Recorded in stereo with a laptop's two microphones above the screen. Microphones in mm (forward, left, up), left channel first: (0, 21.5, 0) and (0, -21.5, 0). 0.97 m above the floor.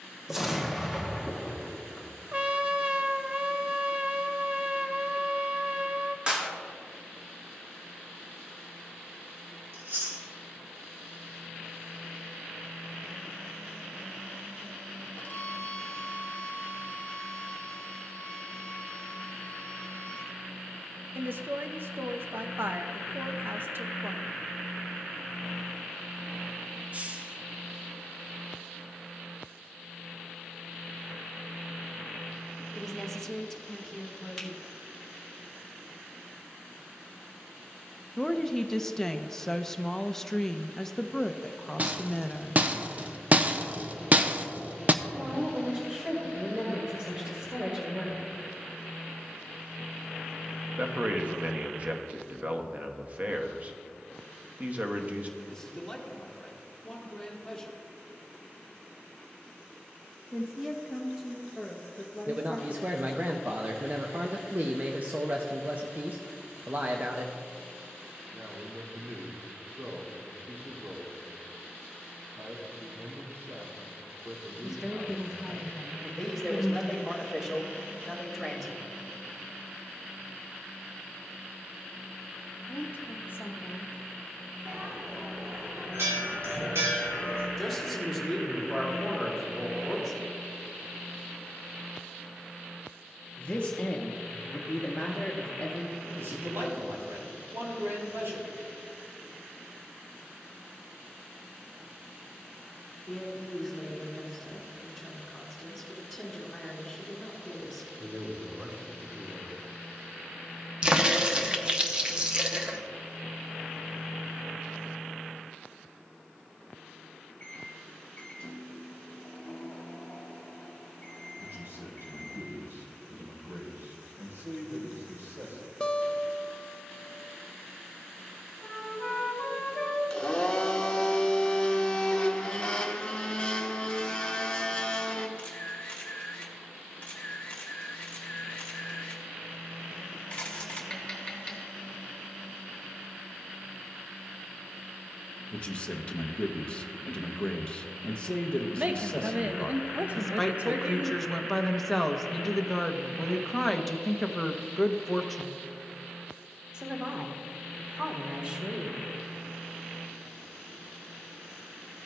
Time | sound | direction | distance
0.3 | an explosion | 10° right (ahead or behind) | 0.8 m
2.3 | a trumpet | 25° right (ahead or behind) | 0.5 m
6.3 | a clap | 25° right (ahead or behind) | 2 m
9.7 | chewing | 65° right (ahead or behind) | 3.5 m
15.2 | a violin | 35° left (ahead or behind) | 1.0 m
21.1 | a woman speaking | 50° right (ahead or behind) | 0.6 m
26.9 | a hiss | 35° right (ahead or behind) | 0.6 m
32.7 | a woman speaking | 10° left (ahead or behind) | 1.0 m
34.4 | a finger snap | 5° left (ahead or behind) | 1.8 m
38.2 | a woman speaking | 10° left (ahead or behind) | 0.5 m
41.8 | a rattle | 35° right (ahead or behind) | 0.5 m
45.0 | a woman speaking | 25° right (ahead or behind) | 1.8 m
50.8 | a man speaking | 35° right (ahead or behind) | 1.0 m
55.4 | a man speaking | 15° left (ahead or behind) | 1.5 m
60.3 | a woman speaking | 5° right (ahead or behind) | 0.9 m
62.3 | a man speaking | 40° right (ahead or behind) | 0.6 m
68.3 | a man speaking | 60° right (ahead or behind) | 1.2 m
74.6 | a woman speaking | 10° right (ahead or behind) | 0.6 m
76.0 | a man speaking | centre (ahead or behind) | 1.8 m
82.7 | a woman speaking | 50° left (ahead or behind) | 0.8 m
84.7 | a bell | 80° right | 3 m
87.6 | a man speaking | centre (ahead or behind) | 2 m
93.4 | a man speaking | 25° left (ahead or behind) | 0.8 m
96.1 | a man speaking | 70° right (ahead or behind) | 3 m
103.1 | a woman speaking | 5° left (ahead or behind) | 1.8 m
108.0 | a man speaking | 45° right (ahead or behind) | 2 m
110.8 | a crack | 25° right (ahead or behind) | 0.6 m
117.4 | a microwave | 30° left (ahead or behind) | 1.8 m
121.4 | a man speaking | 70° right (ahead or behind) | 3.5 m
125.8 | a guitar | 20° left (ahead or behind) | 0.6 m
128.6 | a flute | 10° left (ahead or behind) | 1.3 m
130.1 | a blender | 20° left (ahead or behind) | 0.8 m
135.4 | a camera shutter | 30° left (ahead or behind) | 1.0 m
140.9 | tapping | 15° left (ahead or behind) | 3.5 m
145.5 | a man speaking | 25° left (ahead or behind) | 0.5 m
148.8 | a woman speaking | 35° right (ahead or behind) | 0.7 m
150.2 | a woman speaking | 5° left (ahead or behind) | 0.7 m
156.7 | a woman speaking | 25° right (ahead or behind) | 1.2 m